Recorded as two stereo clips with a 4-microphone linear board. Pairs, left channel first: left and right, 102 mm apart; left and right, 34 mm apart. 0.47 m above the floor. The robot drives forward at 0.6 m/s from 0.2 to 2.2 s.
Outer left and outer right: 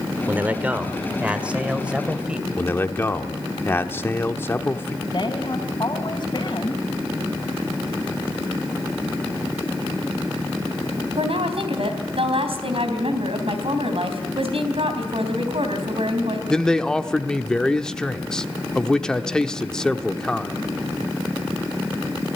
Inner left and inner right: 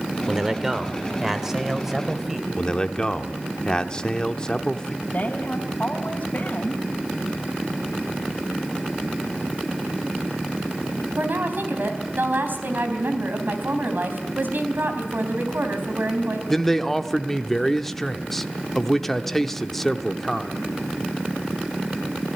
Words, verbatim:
When they let go, Pat sailed several feet. When they let go, Pat sailed several feet. They have always been. Well, now I think of it, the last thing I remember of my former life was being brought before the recorder for wearing what... Then they offered me various drinks, of which I tasted several kinds.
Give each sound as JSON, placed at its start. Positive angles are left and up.
{"t": 0.3, "sound": "a man speaking", "side_deg": -15, "distance_m": 1.3}
{"t": 2.6, "sound": "a man speaking", "side_deg": 20, "distance_m": 1.0}
{"t": 5.0, "sound": "a woman speaking", "side_deg": 40, "distance_m": 3.0}
{"t": 11.2, "sound": "a woman speaking", "side_deg": -70, "distance_m": 3.5}
{"t": 16.5, "sound": "a man speaking", "side_deg": 5, "distance_m": 0.9}